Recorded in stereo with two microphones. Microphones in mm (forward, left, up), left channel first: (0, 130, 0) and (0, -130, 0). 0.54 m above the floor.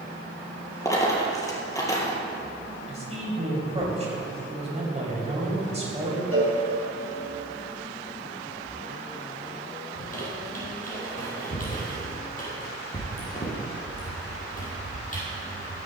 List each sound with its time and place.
0.8 s a dropped coin: 15° left (ahead or behind), 3 m
2.9 s a man speaking: 25° right (ahead or behind), 3.5 m
6.3 s a cowbell: 55° right (ahead or behind), 4 m
9.9 s a squeak: 30° left (ahead or behind), 4.5 m